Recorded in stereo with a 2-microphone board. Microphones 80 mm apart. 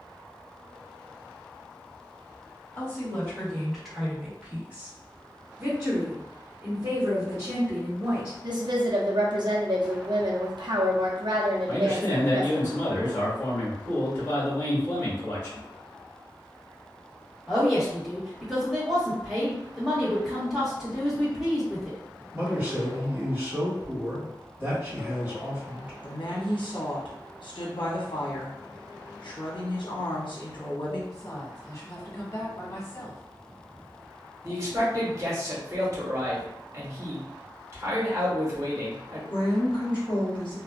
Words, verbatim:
Elsie left her game to try to make peace. Victory! In favor of the champion in white. This visit of the representatives of women with power marked rather in advance. I understand that you and some others are forming a pool to buy the Wayne Fleming collection. Oh yes we do, because if it wasn't paid, the money would come to us to do as we pleased with it. Mother said he is so poor that she has offered. The man he sought stood by the fire, shrugging his arms into a webbing. Besides, I shall have to come back by myself. The expected guests had failed to arrive, and he, tired out with waiting, had Graham controlled his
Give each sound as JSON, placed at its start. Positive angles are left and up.
{"t": 2.7, "sound": "a woman speaking", "side_deg": 25, "distance_m": 1.5}
{"t": 5.6, "sound": "a woman speaking", "side_deg": -25, "distance_m": 1.2}
{"t": 8.4, "sound": "a woman speaking", "side_deg": -65, "distance_m": 0.7}
{"t": 11.7, "sound": "a man speaking", "side_deg": 25, "distance_m": 1.4}
{"t": 17.5, "sound": "a woman speaking", "side_deg": 0, "distance_m": 1.4}
{"t": 22.3, "sound": "a man speaking", "side_deg": -20, "distance_m": 1.6}
{"t": 26.0, "sound": "a woman speaking", "side_deg": 70, "distance_m": 1.0}
{"t": 31.1, "sound": "a woman speaking", "side_deg": 40, "distance_m": 1.6}
{"t": 34.4, "sound": "a man speaking", "side_deg": -40, "distance_m": 1.1}
{"t": 39.3, "sound": "a woman speaking", "side_deg": 70, "distance_m": 0.8}